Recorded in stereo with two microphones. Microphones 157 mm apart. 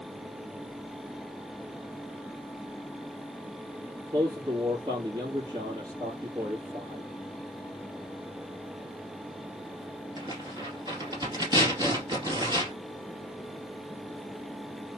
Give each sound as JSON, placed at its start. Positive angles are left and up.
{"t": 4.0, "sound": "a man speaking", "side_deg": -30, "distance_m": 2.5}
{"t": 10.2, "sound": "tearing paper", "side_deg": -30, "distance_m": 2.5}